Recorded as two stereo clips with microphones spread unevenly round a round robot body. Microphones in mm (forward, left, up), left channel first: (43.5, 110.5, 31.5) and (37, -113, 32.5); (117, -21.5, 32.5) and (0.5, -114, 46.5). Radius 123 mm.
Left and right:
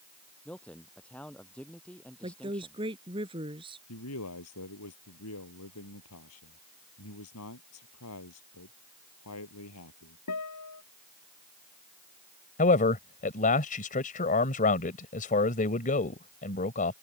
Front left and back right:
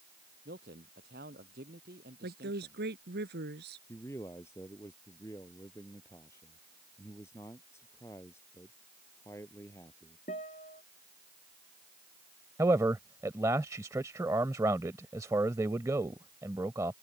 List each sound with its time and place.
0.5 s a man speaking: 175° left
2.2 s a woman speaking: 160° right
3.9 s a man speaking: 115° left
10.3 s a guitar: 100° left
12.6 s a man speaking: 145° left